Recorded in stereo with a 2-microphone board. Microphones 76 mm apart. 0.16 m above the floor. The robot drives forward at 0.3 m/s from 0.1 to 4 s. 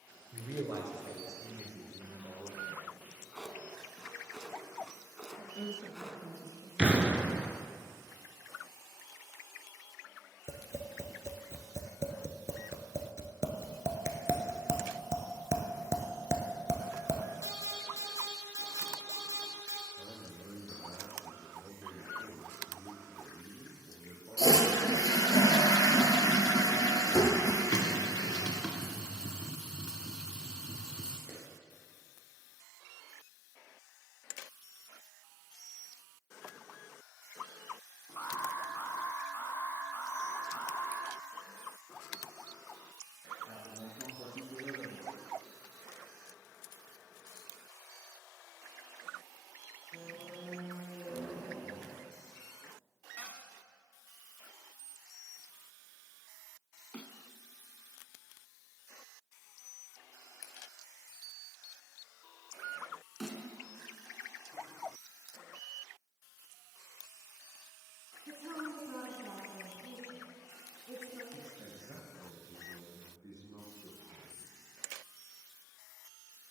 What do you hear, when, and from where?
0.3 s a man speaking: 45° right (ahead or behind), 1.9 m; by 2.8 s 35° right (ahead or behind), 2.5 m
2.9 s a drawer: 5° left (ahead or behind), 0.8 m
5.4 s a woman speaking: 50° left (ahead or behind), 2 m
6.8 s an explosion: 15° right (ahead or behind), 0.7 m
10.5 s tapping: 35° right (ahead or behind), 0.9 m
17.4 s an alarm: 45° right (ahead or behind), 2.5 m
20.0 s a man speaking: 25° right (ahead or behind), 2.5 m
24.4 s a toilet flushing: 55° left (ahead or behind), 1.0 m
27.7 s a running tap: 10° right (ahead or behind), 1.2 m
31.3 s a clap: 30° right (ahead or behind), 3 m
38.2 s an alarm: 25° left (ahead or behind), 1.5 m
43.5 s a man speaking: 50° right (ahead or behind), 1.8 m
49.9 s a squeak: 5° left (ahead or behind), 1.3 m
53.2 s a cupboard door: 15° left (ahead or behind), 0.7 m
56.9 s a snare drum: 15° left (ahead or behind), 0.5 m
63.2 s a snare drum: 5° right (ahead or behind), 1.6 m
68.3 s a woman speaking: 35° right (ahead or behind), 1.5 m
71.3 s a man speaking: 55° right (ahead or behind), 2.5 m